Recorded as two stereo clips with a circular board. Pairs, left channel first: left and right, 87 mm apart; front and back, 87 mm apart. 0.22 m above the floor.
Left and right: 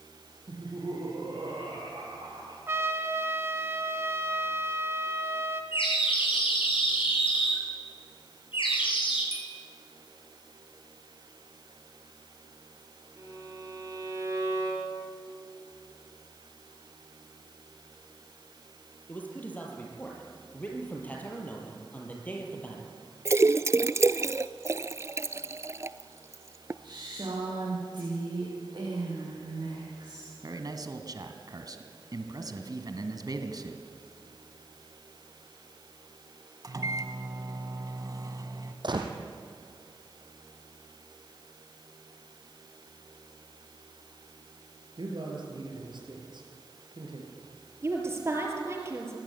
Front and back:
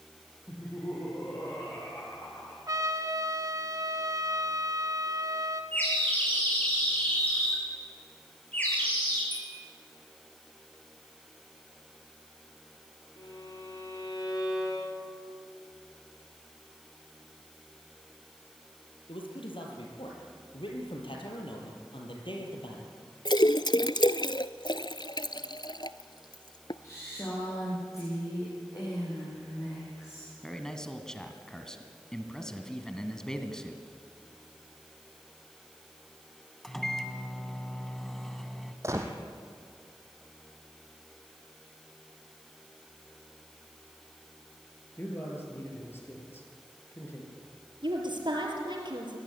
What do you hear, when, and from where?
0.5 s laughter: 55° right, 7.5 m
2.7 s a trumpet: 145° right, 1.6 m
5.7 s a bird: 75° left, 9 m
9.3 s a bell: 30° right, 6 m
13.2 s a violin: 35° right, 4.5 m
19.1 s a man speaking: 20° left, 5 m
23.2 s a splash: 35° right, 0.7 m
26.8 s a woman speaking: 55° right, 9 m
30.4 s a man speaking: 80° right, 2 m
36.6 s a microwave: 85° right, 1.6 m
38.8 s a gunshot: 120° right, 2.5 m
45.0 s a man speaking: 60° right, 6 m
47.8 s a woman speaking: 150° right, 5 m